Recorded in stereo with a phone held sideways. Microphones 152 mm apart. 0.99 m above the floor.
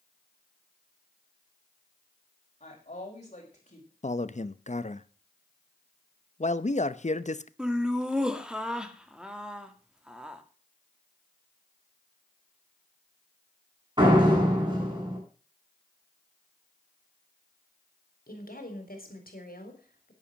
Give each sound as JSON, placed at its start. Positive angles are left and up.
{"t": 2.6, "sound": "a woman speaking", "side_deg": 50, "distance_m": 5.5}
{"t": 4.0, "sound": "a man speaking", "side_deg": 50, "distance_m": 0.8}
{"t": 7.6, "sound": "laughter", "side_deg": -5, "distance_m": 1.9}
{"t": 14.0, "sound": "a door slam", "side_deg": -30, "distance_m": 7.5}
{"t": 18.3, "sound": "a woman speaking", "side_deg": 75, "distance_m": 4.0}